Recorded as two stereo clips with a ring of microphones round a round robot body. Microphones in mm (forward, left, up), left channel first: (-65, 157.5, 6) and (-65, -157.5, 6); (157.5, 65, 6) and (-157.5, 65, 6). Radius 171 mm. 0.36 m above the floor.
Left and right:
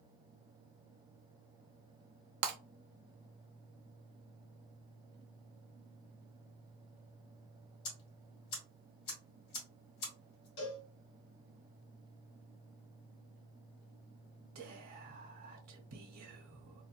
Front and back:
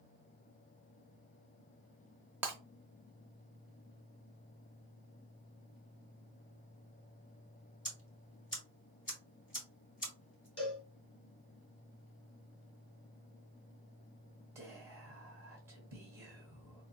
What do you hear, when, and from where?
2.4 s breaking glass: 100° right, 0.6 m
7.8 s ticking: 60° left, 2.5 m
10.6 s a cowbell: 75° left, 2.5 m
14.6 s whispering: 100° right, 1.5 m